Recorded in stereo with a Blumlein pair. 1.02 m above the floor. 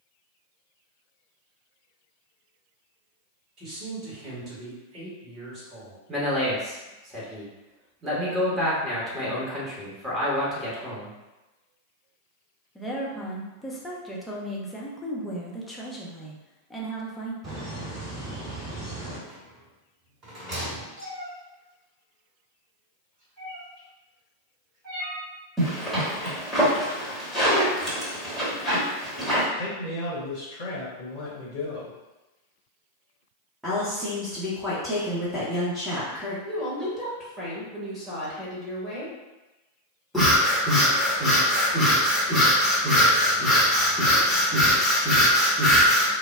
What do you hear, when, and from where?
3.6 s a man speaking: 30° right, 1.3 m
6.1 s a man speaking: 15° right, 1.0 m
12.8 s a woman speaking: 5° left, 0.6 m
17.4 s laughter: 30° right, 1.5 m
19.3 s a rattle: 35° right, 1.4 m
21.0 s a cat meowing: 30° right, 1.4 m
25.6 s a zipper: 5° right, 1.1 m
29.6 s a man speaking: 50° left, 1.1 m
33.6 s a woman speaking: 10° right, 0.8 m
36.5 s a woman speaking: 5° left, 1.0 m
40.1 s breathing: 5° left, 0.9 m